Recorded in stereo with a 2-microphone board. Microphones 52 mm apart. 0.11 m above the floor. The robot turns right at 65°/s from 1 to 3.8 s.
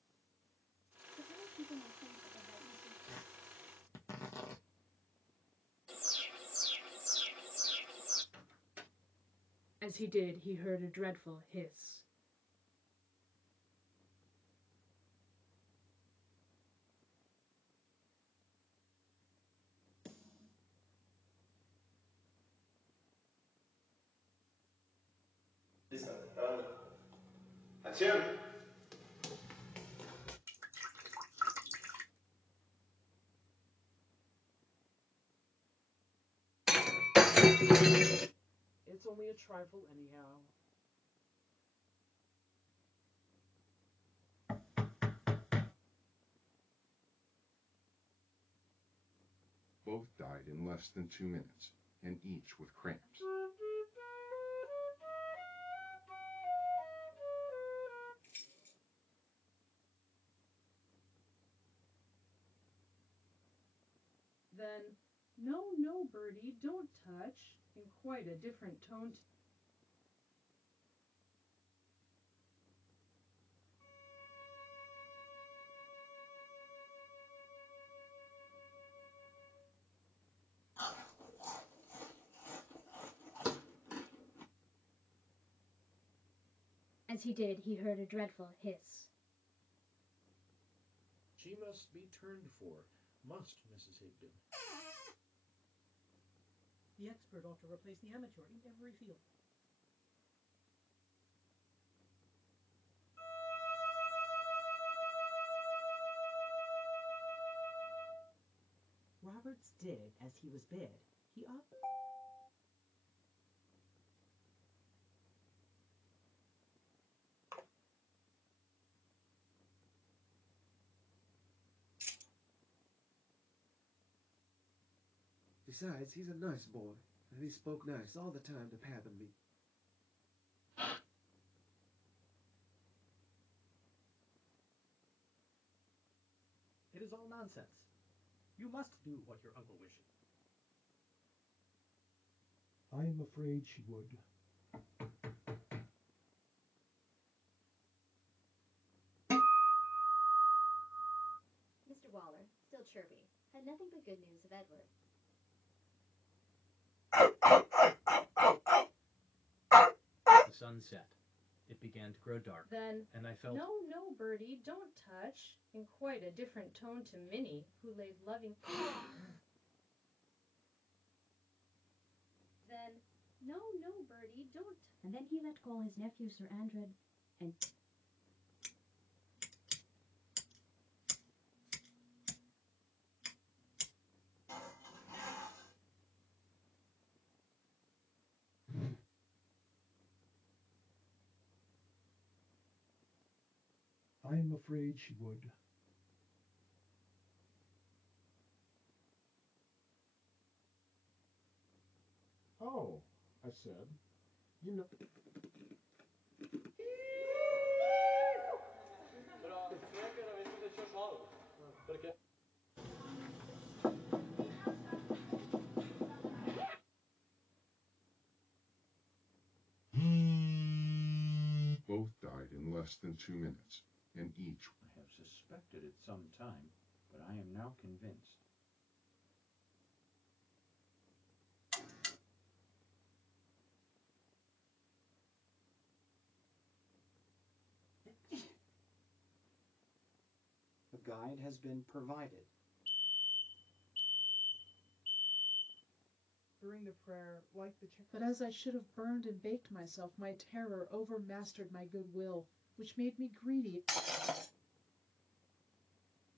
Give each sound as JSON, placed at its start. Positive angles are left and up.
{"t": 1.2, "sound": "a woman speaking", "azimuth_deg": -105, "distance_m": 1.7}
{"t": 3.0, "sound": "tearing paper", "side_deg": 40, "distance_m": 1.1}
{"t": 5.9, "sound": "an alarm", "side_deg": -15, "distance_m": 1.4}
{"t": 8.3, "sound": "a microwave", "side_deg": -30, "distance_m": 1.4}
{"t": 9.8, "sound": "a woman speaking", "side_deg": -35, "distance_m": 1.2}
{"t": 20.1, "sound": "a snare drum", "side_deg": 10, "distance_m": 1.7}
{"t": 25.9, "sound": "running footsteps", "side_deg": -65, "distance_m": 1.6}
{"t": 30.5, "sound": "dripping", "side_deg": -55, "distance_m": 1.4}
{"t": 36.7, "sound": "breaking glass", "side_deg": -10, "distance_m": 0.5}
{"t": 38.9, "sound": "a woman speaking", "side_deg": 50, "distance_m": 1.8}
{"t": 44.5, "sound": "knocking", "side_deg": 15, "distance_m": 0.9}
{"t": 49.9, "sound": "a man speaking", "side_deg": -40, "distance_m": 1.3}
{"t": 53.2, "sound": "a flute", "side_deg": 15, "distance_m": 0.7}
{"t": 58.2, "sound": "keys jangling", "side_deg": 40, "distance_m": 1.5}
{"t": 64.5, "sound": "a woman speaking", "side_deg": 40, "distance_m": 1.4}
{"t": 73.8, "sound": "a violin", "side_deg": 60, "distance_m": 1.8}
{"t": 80.8, "sound": "chewing", "side_deg": 45, "distance_m": 1.4}
{"t": 83.5, "sound": "a thud", "side_deg": -25, "distance_m": 1.1}
{"t": 87.1, "sound": "a woman speaking", "side_deg": 35, "distance_m": 1.4}
{"t": 91.4, "sound": "a man speaking", "side_deg": -25, "distance_m": 1.5}
{"t": 94.5, "sound": "a cupboard door", "side_deg": 50, "distance_m": 1.1}
{"t": 97.0, "sound": "a man speaking", "side_deg": 5, "distance_m": 1.2}
{"t": 103.2, "sound": "a violin", "side_deg": 50, "distance_m": 1.4}
{"t": 109.2, "sound": "a woman speaking", "side_deg": -5, "distance_m": 1.3}
{"t": 111.7, "sound": "a ringtone", "side_deg": 60, "distance_m": 1.9}
{"t": 117.5, "sound": "a splash", "side_deg": -65, "distance_m": 0.8}
{"t": 122.0, "sound": "a dropped coin", "side_deg": -45, "distance_m": 0.9}
{"t": 125.7, "sound": "a man speaking", "side_deg": -35, "distance_m": 1.3}
{"t": 130.8, "sound": "a gasp", "side_deg": 35, "distance_m": 0.8}
{"t": 136.9, "sound": "a man speaking", "side_deg": 45, "distance_m": 1.5}
{"t": 142.9, "sound": "a man speaking", "side_deg": 50, "distance_m": 2.5}
{"t": 144.7, "sound": "knocking", "side_deg": 40, "distance_m": 1.8}
{"t": 149.3, "sound": "a guitar", "side_deg": -60, "distance_m": 1.1}
{"t": 151.9, "sound": "a woman speaking", "side_deg": 40, "distance_m": 2.0}
{"t": 157.1, "sound": "a dog barking", "side_deg": 80, "distance_m": 1.7}
{"t": 160.5, "sound": "a man speaking", "side_deg": 20, "distance_m": 1.2}
{"t": 162.7, "sound": "a woman speaking", "side_deg": -20, "distance_m": 1.9}
{"t": 168.6, "sound": "a gasp", "side_deg": 0, "distance_m": 0.6}
{"t": 172.6, "sound": "a woman speaking", "side_deg": 35, "distance_m": 2.0}
{"t": 175.0, "sound": "a woman speaking", "side_deg": 30, "distance_m": 1.7}
{"t": 177.6, "sound": "scissors", "side_deg": -10, "distance_m": 1.7}
{"t": 184.5, "sound": "dishes clattering", "side_deg": 60, "distance_m": 2.0}
{"t": 188.7, "sound": "a whoosh", "side_deg": 10, "distance_m": 1.3}
{"t": 194.2, "sound": "a man speaking", "side_deg": 30, "distance_m": 1.8}
{"t": 202.6, "sound": "a man speaking", "side_deg": 50, "distance_m": 2.5}
{"t": 204.9, "sound": "chewing", "side_deg": 30, "distance_m": 1.0}
{"t": 206.8, "sound": "a shout", "side_deg": -30, "distance_m": 1.8}
{"t": 212.8, "sound": "knocking", "side_deg": -20, "distance_m": 1.5}
{"t": 216.3, "sound": "a zipper", "side_deg": -35, "distance_m": 0.7}
{"t": 219.9, "sound": "a phone buzzing", "side_deg": 55, "distance_m": 0.7}
{"t": 221.9, "sound": "a man speaking", "side_deg": 25, "distance_m": 1.9}
{"t": 224.8, "sound": "a man speaking", "side_deg": 40, "distance_m": 2.5}
{"t": 231.7, "sound": "a buzzer", "side_deg": 15, "distance_m": 1.7}
{"t": 238.1, "sound": "a sneeze", "side_deg": 40, "distance_m": 2.0}
{"t": 240.9, "sound": "a man speaking", "side_deg": 45, "distance_m": 1.8}
{"t": 242.9, "sound": "a fire alarm", "side_deg": 20, "distance_m": 3.0}
{"t": 246.6, "sound": "a woman speaking", "side_deg": 20, "distance_m": 1.8}
{"t": 248.1, "sound": "a woman speaking", "side_deg": -5, "distance_m": 1.3}
{"t": 253.9, "sound": "breaking glass", "side_deg": -5, "distance_m": 1.5}